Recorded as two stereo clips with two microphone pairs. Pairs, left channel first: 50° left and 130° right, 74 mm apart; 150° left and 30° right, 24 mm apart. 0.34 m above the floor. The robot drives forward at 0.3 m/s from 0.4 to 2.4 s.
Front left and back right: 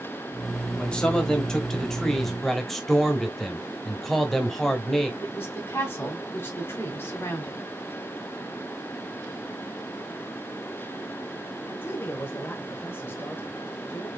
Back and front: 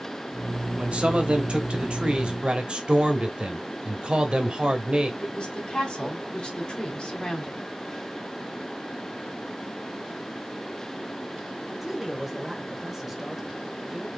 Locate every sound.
0.8 s a man speaking: 20° right, 1.6 m; by 5.1 s 30° right, 1.3 m
5.2 s a woman speaking: 105° left, 3 m
11.8 s a man speaking: 45° left, 1.0 m